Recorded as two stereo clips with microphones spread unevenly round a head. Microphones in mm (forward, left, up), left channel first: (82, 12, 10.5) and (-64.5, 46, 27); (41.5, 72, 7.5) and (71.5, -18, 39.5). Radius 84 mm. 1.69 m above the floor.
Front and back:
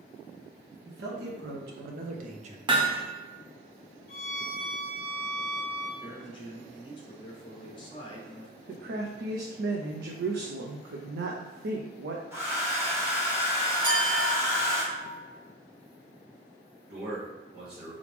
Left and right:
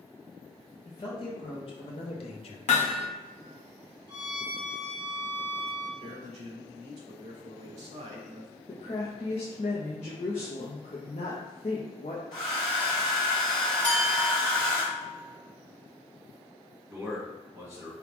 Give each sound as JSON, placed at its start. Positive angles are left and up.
{"t": 0.8, "sound": "a man speaking", "azimuth_deg": 165, "distance_m": 1.5}
{"t": 2.7, "sound": "hammering", "azimuth_deg": 115, "distance_m": 0.6}
{"t": 4.1, "sound": "a violin", "azimuth_deg": -70, "distance_m": 1.6}
{"t": 6.0, "sound": "a man speaking", "azimuth_deg": -75, "distance_m": 1.0}
{"t": 8.7, "sound": "a woman speaking", "azimuth_deg": 150, "distance_m": 0.6}
{"t": 12.3, "sound": "a hair dryer", "azimuth_deg": 135, "distance_m": 1.3}
{"t": 13.8, "sound": "a clink", "azimuth_deg": -120, "distance_m": 1.8}
{"t": 16.9, "sound": "a man speaking", "azimuth_deg": -160, "distance_m": 1.9}